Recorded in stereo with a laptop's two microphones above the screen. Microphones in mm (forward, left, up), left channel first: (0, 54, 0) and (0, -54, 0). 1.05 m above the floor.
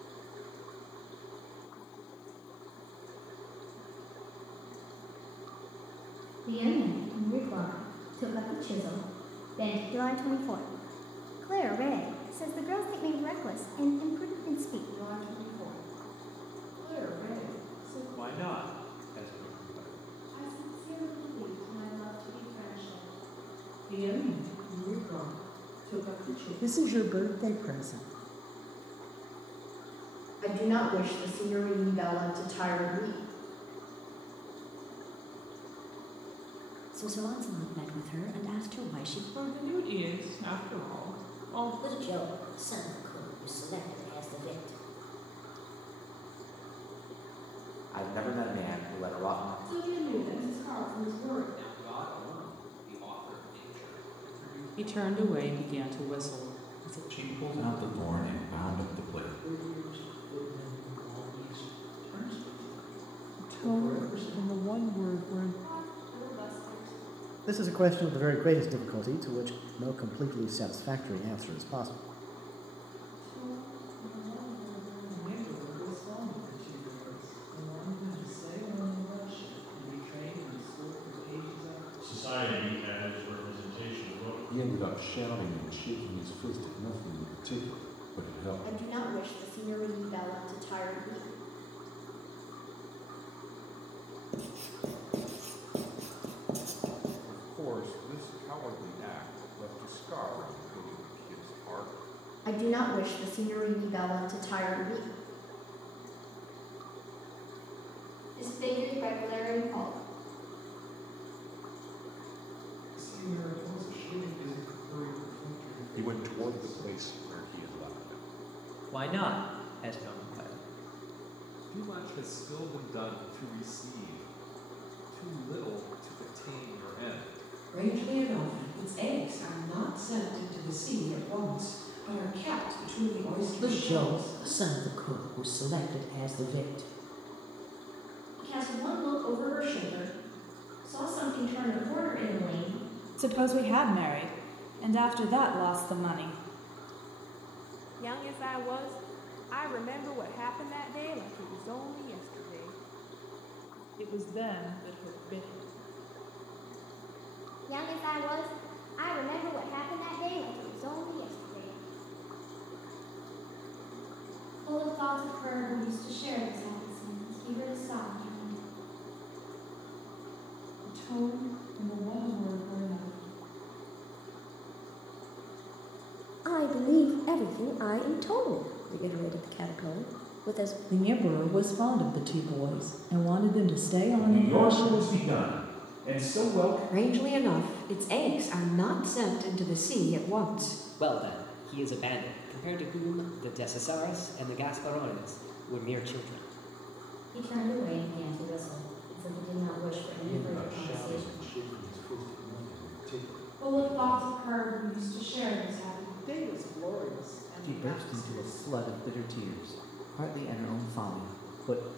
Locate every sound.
6.5 s a woman speaking: 45° right (ahead or behind), 1.4 m
9.9 s a woman speaking: 20° left (ahead or behind), 1.1 m
14.9 s a woman speaking: 65° right (ahead or behind), 2.5 m
18.1 s a man speaking: 20° left (ahead or behind), 1.6 m
20.3 s a woman speaking: 50° right (ahead or behind), 3.5 m
23.9 s a woman speaking: 60° right (ahead or behind), 3.5 m
26.6 s a woman speaking: 30° right (ahead or behind), 0.7 m
30.4 s a woman speaking: 10° left (ahead or behind), 3 m
36.9 s a woman speaking: 5° right (ahead or behind), 0.9 m
39.4 s a woman speaking: 50° right (ahead or behind), 1.1 m
41.8 s a woman speaking: 65° left (ahead or behind), 1.8 m
47.9 s a man speaking: 30° left (ahead or behind), 1.5 m
49.6 s a woman speaking: 55° right (ahead or behind), 4.5 m
51.5 s a man speaking: 80° right, 3 m
54.8 s a woman speaking: 5° right (ahead or behind), 0.8 m
57.1 s a man speaking: 60° left (ahead or behind), 1.6 m
59.4 s a man speaking: 50° right (ahead or behind), 2.5 m
63.4 s a woman speaking: 20° left (ahead or behind), 0.5 m
65.6 s a woman speaking: 75° right (ahead or behind), 3.5 m
67.5 s a man speaking: 25° right (ahead or behind), 0.6 m
73.1 s a woman speaking: 80° right, 3.5 m
75.1 s a woman speaking: 85° right, 1.9 m
82.0 s a man speaking: 85° right, 3.5 m
84.5 s a man speaking: 40° left (ahead or behind), 1.4 m
88.6 s a woman speaking: 55° left (ahead or behind), 1.9 m
94.3 s writing: 85° right, 0.6 m
97.3 s a man speaking: 20° right (ahead or behind), 0.8 m
102.5 s a woman speaking: 30° left (ahead or behind), 1.9 m
108.4 s a woman speaking: 20° left (ahead or behind), 4 m
112.9 s a man speaking: 75° right (ahead or behind), 3.5 m
116.0 s a man speaking: 30° right (ahead or behind), 0.6 m
118.9 s a man speaking: 5° left (ahead or behind), 1.4 m
121.7 s a man speaking: 30° left (ahead or behind), 1.1 m
127.7 s a woman speaking: 80° right, 4 m
133.6 s a woman speaking: 45° right (ahead or behind), 0.8 m
138.4 s a woman speaking: 75° right (ahead or behind), 3.5 m
143.2 s a woman speaking: 75° right (ahead or behind), 0.6 m
148.0 s a woman speaking: 20° left (ahead or behind), 0.5 m
154.0 s a woman speaking: 75° left (ahead or behind), 0.6 m
157.7 s a woman speaking: 25° left (ahead or behind), 0.8 m
164.7 s a woman speaking: 85° right, 3.5 m
170.8 s a woman speaking: 65° left (ahead or behind), 3 m
176.4 s a woman speaking: 35° left (ahead or behind), 0.6 m
180.9 s a woman speaking: 50° right (ahead or behind), 0.9 m
184.2 s a man speaking: 65° right (ahead or behind), 1.4 m
186.9 s a woman speaking: 15° left (ahead or behind), 0.8 m
191.0 s a man speaking: 70° left (ahead or behind), 0.7 m
197.3 s a woman speaking: 85° right, 3.5 m
200.2 s a man speaking: 5° left (ahead or behind), 2.5 m
203.6 s a woman speaking: 80° right, 4.5 m
206.1 s a woman speaking: 25° left (ahead or behind), 2 m
207.6 s a man speaking: 35° left (ahead or behind), 0.7 m